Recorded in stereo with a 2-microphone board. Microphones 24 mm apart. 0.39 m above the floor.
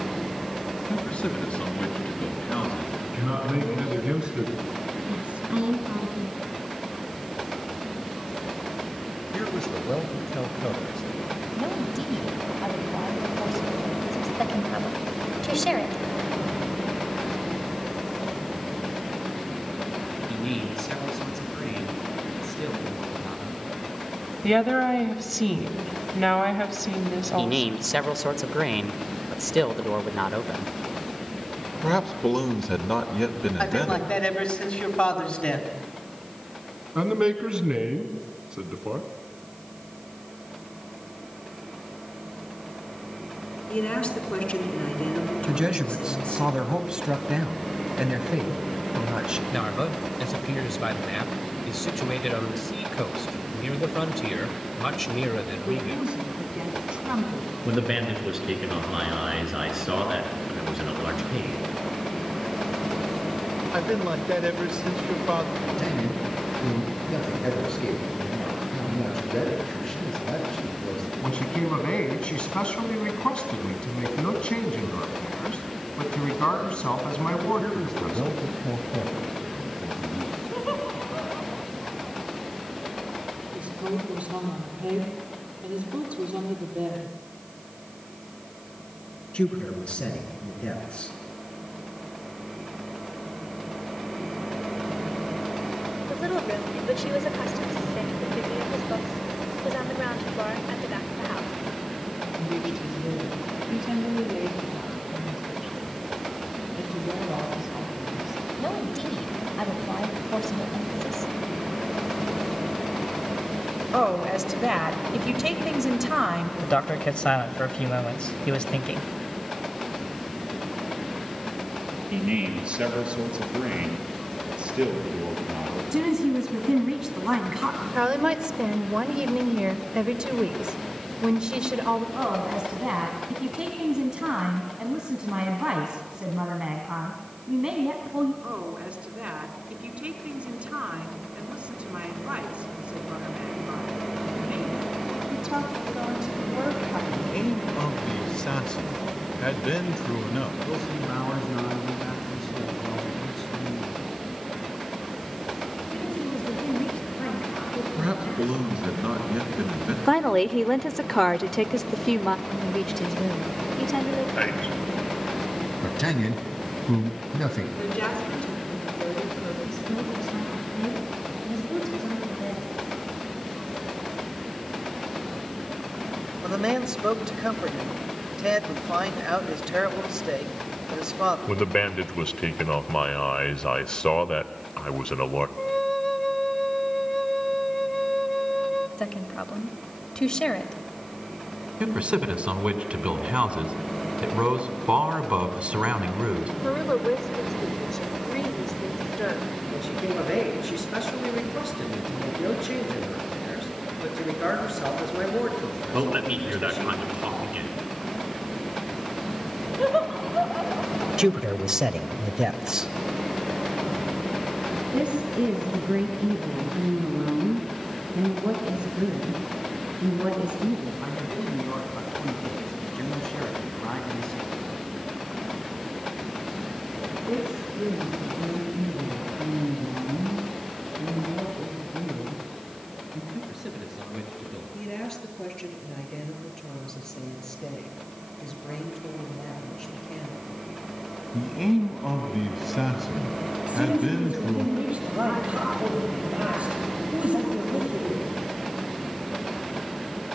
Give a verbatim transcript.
How precipitous on which to go down. You're not making it against it. I am fine. Here was the wealth of Calcutta's. No, indeed, I replied with forceful emphasis that can come to share it. You need several sorts of grain, still not. The other I have seen. Now I have seen this also. He named several sorts of grain, but still the door would not open. Perhaps balloons had not yet been invented. I've been like that ever since your father's death. And the maker's name, said Defarge. He had asked the question in identical The Jesuits saw their hopes struck down, and their faith hushed. Narva, as appears by the map, is situated on the sea coast, near the frontier, much nearer than Riga. Began to tremble. When the bandage was taken off my eyes, I saw that I was in a large cave. I've been like that ever since your father. Tanya, who nothing ever escaped his remark how much literature she was left she was. When she came of age, she specially requested me to make no change in her affairs, but to regard herself as my ward for the present. His coat was hung on a peg, and his boots was under the bed. Jupiter was setting in the depths. The little room in which he was accustomed to sit with busy at his books was on the ground floor at the back of the house. He reached his room. He tenderly laid him down on his bookshelf, and to wear off his awkwardness. No, indeed, I replied with forcible emphasis. Oh, as to that, if you take things in time... The doctor kept silent for a few moments. He was thinking. He named several sorts of grain, but still the door would not open. As soon as he was within reach, the line caught me. Carly might spend one evening here every two weeks, when she should always... Oh, as to that, if you take things in time and listen to my advice, said Mother Magpie, you may yet pull... Oh, as to that, if you take things in time and listen to my advice, said Mother Magpie, you may yet pull... Be tough to get on to the work. The aim of the assassin had been true enough. Elsie Bowers and I went back to the sledge while the bullets remained. As soon as he was within reach, the line caught me. Perhaps balloons had not yet been invented. Finally, he lent us a car to take us the few miles. When he reached his room, he tenderly... Eight. D'Artagnan, who nothing... The Jasper took the deserted cook. His coat was hung on a peg, and his boots was under the bed. When the man spoke to comfort him, Tad would find out his terrible mistake, but his father... When the bandage was taken off my eyes, I saw that I was in a large... Second problem, to share it. Too precipitous on which to build houses, it rose far above the surrounding roofs. Marilla raced into the kitchen, grievously disturbed. When she came of age, she specially requested me to make no change in her affairs, but to regard herself as my ward for the present. Don't let me hear that kind of talk again. Jupiter was setting in the depths. This is the great evil, being alone, and what is good, and what is evil. I had been in New York about twenty days when General Sheridan arrived in the city. This is the great evil, being alone, and what is good. Too precipitous on which to build. He had asked the question in identical terms of Sans Stay, his brain tolling that much mechanically. The aim of the assassin had been true. When he reached the line, caught hold of me and asked, "Who is up there with you?"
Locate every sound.
0.9 s a man speaking: 75° left (ahead or behind), 4 m
3.0 s a man speaking: 40° right (ahead or behind), 4.5 m
5.1 s a woman speaking: 80° right, 4.5 m
9.3 s a man speaking: 30° left (ahead or behind), 2 m
11.6 s a woman speaking: 5° right (ahead or behind), 2 m
14.4 s a woman speaking: 10° left (ahead or behind), 1.7 m
20.3 s a man speaking: 15° left (ahead or behind), 5 m
24.4 s a woman speaking: centre (ahead or behind), 1.9 m
27.4 s a man speaking: 5° right (ahead or behind), 1.0 m
31.8 s a man speaking: 15° left (ahead or behind), 1.3 m
33.6 s a man speaking: 60° left (ahead or behind), 3 m
37.0 s a man speaking: 40° right (ahead or behind), 3 m
43.7 s a woman speaking: 75° left (ahead or behind), 5.5 m
45.5 s a man speaking: 40° right (ahead or behind), 2.5 m
49.5 s a man speaking: 10° left (ahead or behind), 2 m
55.6 s a woman speaking: 55° right (ahead or behind), 4 m
57.6 s a man speaking: 20° right (ahead or behind), 6 m
63.7 s a man speaking: 40° right (ahead or behind), 1.4 m
65.6 s a man speaking: 35° left (ahead or behind), 9 m
71.2 s a man speaking: 60° left (ahead or behind), 4 m
77.6 s a man speaking: 25° left (ahead or behind), 3 m
80.5 s laughter: 15° left (ahead or behind), 3 m
83.5 s a woman speaking: 70° right (ahead or behind), 8.5 m
89.3 s a man speaking: 65° left (ahead or behind), 5.5 m
96.1 s a woman speaking: 5° left (ahead or behind), 1.4 m
102.2 s a woman speaking: 15° right (ahead or behind), 7.5 m
108.6 s a woman speaking: 20° left (ahead or behind), 1.9 m
113.9 s a woman speaking: 15° right (ahead or behind), 2 m
116.6 s a man speaking: 55° left (ahead or behind), 1.5 m
122.1 s a man speaking: 60° right (ahead or behind), 5.5 m
125.9 s a woman speaking: 25° right (ahead or behind), 3 m
127.9 s a woman speaking: 40° right (ahead or behind), 1.6 m
132.2 s a woman speaking: 40° right (ahead or behind), 3.5 m
138.4 s a woman speaking: 75° right (ahead or behind), 4 m
145.3 s a woman speaking: 35° right (ahead or behind), 3 m
147.1 s a man speaking: 40° left (ahead or behind), 1.0 m
150.6 s a man speaking: 15° left (ahead or behind), 4.5 m
155.9 s a woman speaking: 75° left (ahead or behind), 7.5 m
158.0 s a man speaking: 55° right (ahead or behind), 4.5 m
160.1 s a woman speaking: 15° left (ahead or behind), 0.8 m
162.5 s a woman speaking: 20° left (ahead or behind), 0.9 m
164.4 s a man speaking: 50° left (ahead or behind), 3 m
165.8 s a man speaking: 20° left (ahead or behind), 3 m
167.8 s a woman speaking: 70° left (ahead or behind), 5 m
169.6 s a woman speaking: 25° left (ahead or behind), 8 m
176.4 s a man speaking: 35° right (ahead or behind), 1.3 m
181.5 s a man speaking: 40° left (ahead or behind), 1.1 m
185.6 s a flute: 15° left (ahead or behind), 1.1 m
189.0 s a woman speaking: 40° left (ahead or behind), 1.7 m
191.8 s a man speaking: 70° right (ahead or behind), 2.5 m
196.6 s a woman speaking: 20° left (ahead or behind), 1.8 m
199.7 s a man speaking: 5° left (ahead or behind), 6 m
205.9 s a man speaking: 75° right (ahead or behind), 4 m
209.8 s laughter: centre (ahead or behind), 1.2 m
211.2 s a man speaking: 30° right (ahead or behind), 1.4 m
214.7 s a woman speaking: 55° right (ahead or behind), 6.5 m
221.0 s a man speaking: 35° left (ahead or behind), 4 m
227.0 s a woman speaking: 35° right (ahead or behind), 8.5 m
233.3 s a man speaking: 15° right (ahead or behind), 6 m
234.7 s a woman speaking: 30° left (ahead or behind), 7 m
241.3 s a man speaking: centre (ahead or behind), 2 m
243.7 s a woman speaking: 80° right, 9 m